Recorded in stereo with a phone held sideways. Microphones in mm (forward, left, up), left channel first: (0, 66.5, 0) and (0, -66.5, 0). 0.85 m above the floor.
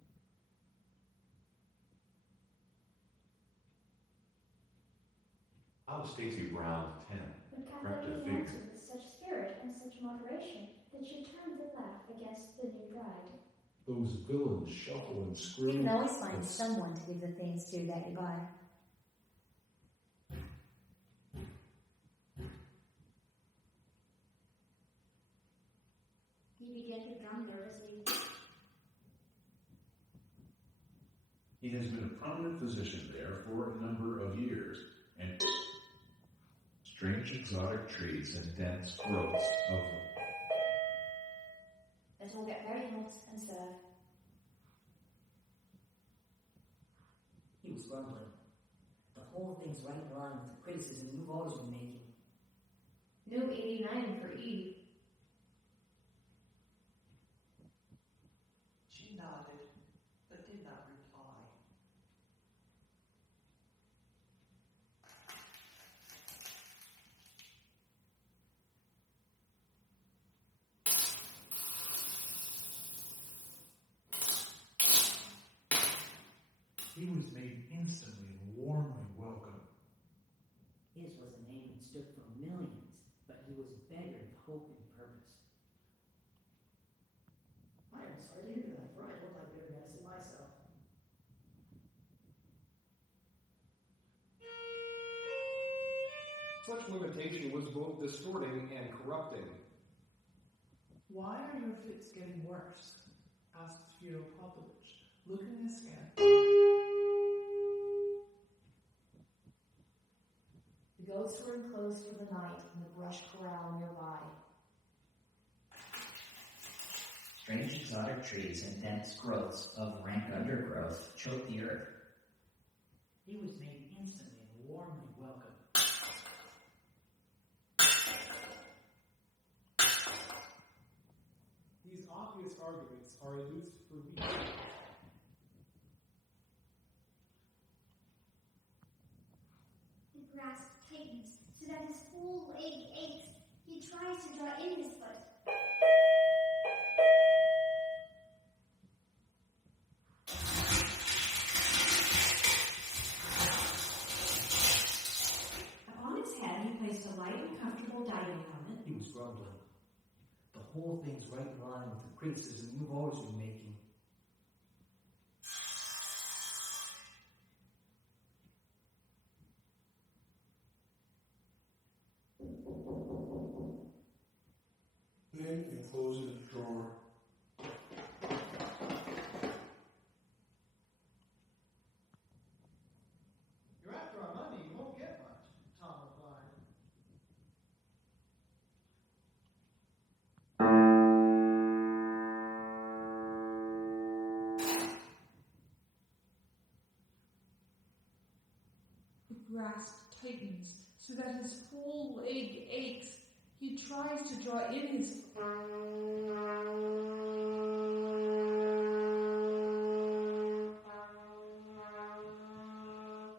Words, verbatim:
How Stacy Brown's tent but Kathleen answered with such spirit and such moderation that she turned to laugh against the new bride. Those villains shuffle and scream. You can always find someone to give the things to that you buy. He began to drum nervously. He has been a prominent physician there for a number of years, and strange exotic trees and dense growths of them. Let's all get very hot and serve. He was grumbling. The whole thing's right in line with the criticism you've always been making. No eighty-nine for Eve. She nodded, but did not reply. He was made instantly and warmly welcome. His was a name that stood for millions, but he was beggared hope and purpose. I am sorry to hear that, for I don't like bitter medicine myself. Such limitation was both distorting and corrupting. Why are your fits getting worse? Asked Fyodor Pavlovich, looking askance. The goats were enclosed for the night in the brush corral nearby. Strange exotic trees and dense growths of rank undergrowth choked the earth. He was made instantly and warmly welcome. These obvious arguments are used for weeks. The grasp tightens so that his whole leg aches. He tries to draw in his foot. Upon his head, he placed a light and comfortable diving helmet. He was grumbling. The whole thing's right in line with the criticism you've always been making. Then he closes the drawer. You're after our money, you won't get much, Tom replied. The grasp tightens so that his whole leg aches. He tries to draw in his...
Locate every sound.
5.9 s a man speaking: 70° right (ahead or behind), 1.1 m
7.5 s a woman speaking: 50° right (ahead or behind), 1.8 m
13.9 s a man speaking: 30° right (ahead or behind), 1.1 m
15.6 s a woman speaking: 20° left (ahead or behind), 0.6 m
20.3 s a thud: 45° right (ahead or behind), 1.7 m
26.6 s a woman speaking: 65° left (ahead or behind), 1.5 m
28.1 s breaking glass: 60° right (ahead or behind), 1.4 m
31.6 s a man speaking: 50° right (ahead or behind), 1.0 m
35.4 s a cowbell: 30° right (ahead or behind), 0.8 m
36.9 s a man speaking: 60° right (ahead or behind), 1.0 m
39.0 s a chime: 25° right (ahead or behind), 1.2 m
42.2 s a woman speaking: 60° right (ahead or behind), 1.5 m
47.6 s a man speaking: 35° right (ahead or behind), 1.1 m
53.3 s a woman speaking: 65° right (ahead or behind), 0.8 m
58.9 s a woman speaking: 50° right (ahead or behind), 2.0 m
65.0 s crumpling: 25° left (ahead or behind), 0.5 m
70.9 s a hiss: 10° left (ahead or behind), 0.7 m
77.0 s a man speaking: 10° left (ahead or behind), 1.1 m
81.0 s a man speaking: 30° right (ahead or behind), 0.8 m
87.9 s a man speaking: 50° right (ahead or behind), 1.4 m
94.4 s a violin: 70° right (ahead or behind), 1.2 m
96.6 s a man speaking: 35° right (ahead or behind), 0.7 m
101.1 s a woman speaking: 20° left (ahead or behind), 0.9 m
106.2 s a piano: 75° left (ahead or behind), 1.3 m
111.0 s a woman speaking: 60° left (ahead or behind), 1.0 m
115.7 s crumpling: 55° left (ahead or behind), 1.5 m
117.3 s a man speaking: 55° left (ahead or behind), 1.3 m
123.3 s a man speaking: 10° right (ahead or behind), 0.9 m
125.8 s breaking glass: 40° left (ahead or behind), 0.8 m
131.8 s a man speaking: 20° left (ahead or behind), 0.6 m
134.2 s a gunshot: 55° right (ahead or behind), 2.0 m
140.1 s a woman speaking: 75° right (ahead or behind), 1.8 m
145.5 s a chime: 55° right (ahead or behind), 1.0 m
150.3 s a crack: 45° right (ahead or behind), 1.7 m
155.9 s a woman speaking: 60° right (ahead or behind), 1.6 m
158.8 s a man speaking: 10° left (ahead or behind), 1.0 m
165.4 s sawing: 70° left (ahead or behind), 1.1 m
172.4 s knocking: 75° right (ahead or behind), 1.5 m
175.3 s a drawer: 70° right (ahead or behind), 1.5 m
177.6 s running footsteps: 10° left (ahead or behind), 1.1 m; by 179.6 s centre (ahead or behind), 0.8 m
183.8 s a man speaking: 5° left (ahead or behind), 1.0 m
190.6 s a piano: 45° right (ahead or behind), 0.6 m
194.6 s cutlery clinking: 75° right (ahead or behind), 1.6 m
199.3 s a woman speaking: 40° left (ahead or behind), 0.5 m
205.3 s a trumpet: 80° right, 0.6 m
210.8 s a trumpet: 45° left (ahead or behind), 0.5 m